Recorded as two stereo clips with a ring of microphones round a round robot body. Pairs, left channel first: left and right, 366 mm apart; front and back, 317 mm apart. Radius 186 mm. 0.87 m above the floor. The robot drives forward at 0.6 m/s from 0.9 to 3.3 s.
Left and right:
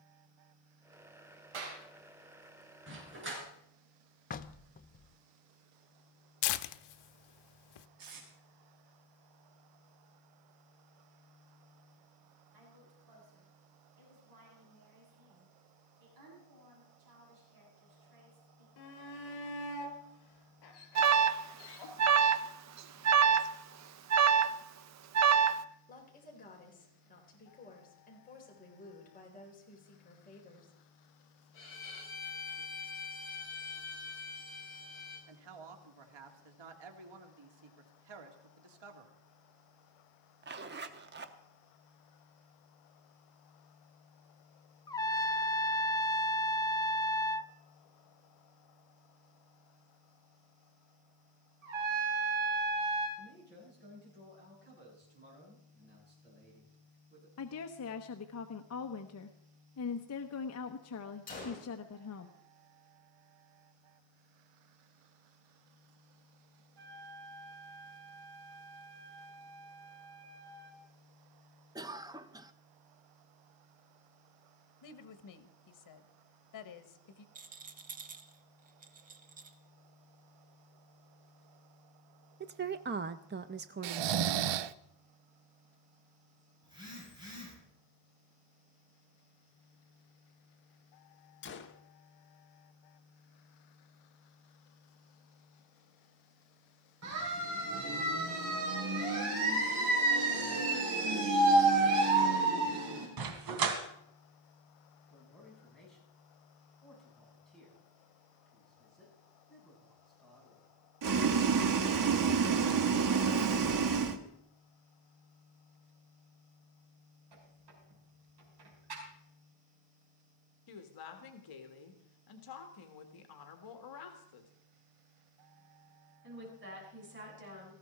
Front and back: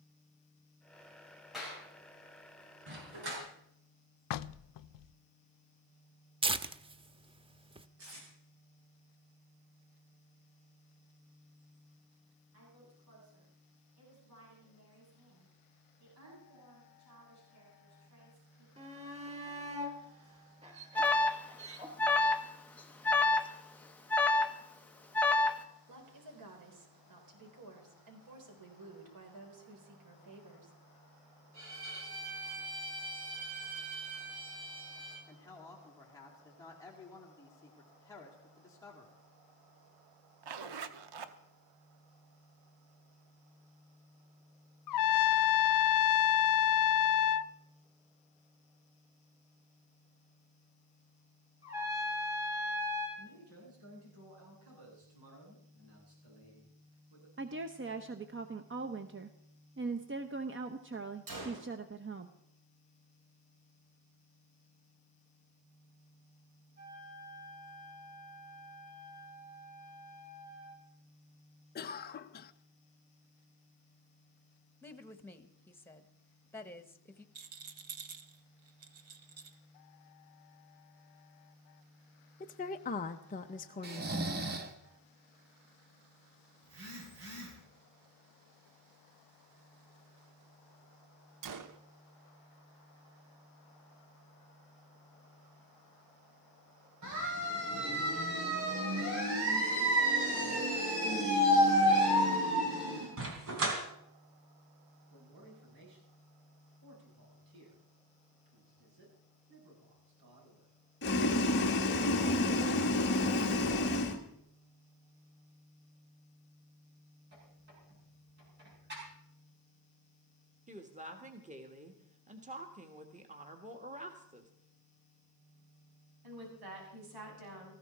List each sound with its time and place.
1.5 s a clap: 90° right, 5.5 m; by 1.8 s 95° right, 5.5 m
2.9 s a dog barking: 150° right, 6 m
4.3 s knocking: 20° left, 0.6 m
6.4 s tearing paper: 105° left, 0.8 m
8.0 s tape being pulled: 125° right, 5 m
12.5 s a woman speaking: 130° right, 8.5 m
18.8 s a shout: 110° left, 4.5 m
20.9 s an alarm: 85° right, 0.7 m
25.9 s a woman speaking: 160° left, 4 m
31.5 s a violin: 150° left, 9 m
35.3 s a man speaking: 80° right, 2.5 m
40.4 s a zipper: 155° right, 0.9 m
44.9 s a trumpet: 10° left, 0.5 m
51.6 s a trumpet: 100° right, 4 m
53.2 s a man speaking: 155° right, 9.5 m
57.4 s a woman speaking: 130° left, 1.0 m
61.3 s a gunshot: 160° left, 5.5 m
66.8 s a flute: 115° right, 2.5 m
71.8 s a cough: 20° right, 0.6 m
74.8 s a woman speaking: 80° left, 1.3 m
77.3 s a rattle: 150° right, 0.9 m
82.4 s a woman speaking: 50° right, 0.5 m
83.8 s snoring: 115° right, 0.6 m
86.6 s a phone buzzing: 170° right, 8 m
91.4 s a gunshot: 150° left, 1.2 m
97.0 s a siren: 140° right, 7 m; by 103.1 s 105° right, 7 m
103.2 s a dog barking: 125° right, 2 m
105.1 s a man speaking: straight behind, 9 m
111.0 s boiling: 60° right, 1.3 m
117.3 s a squeak: 115° right, 5 m
120.7 s a woman speaking: 115° left, 1.7 m
126.2 s a woman speaking: 150° right, 6.5 m